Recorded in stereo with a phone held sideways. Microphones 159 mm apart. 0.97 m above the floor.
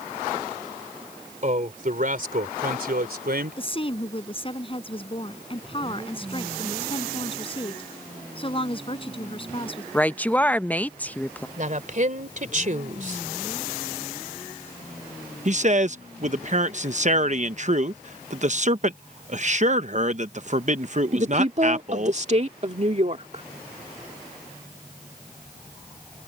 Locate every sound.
1.4 s a man speaking: 50° right (ahead or behind); by 3.6 s 75° right (ahead or behind)
3.6 s a woman speaking: 35° left (ahead or behind)
9.9 s a woman speaking: 10° left (ahead or behind)
11.6 s a woman speaking: 55° right (ahead or behind)
15.4 s a man speaking: 50° right (ahead or behind)
21.1 s a woman speaking: 45° right (ahead or behind)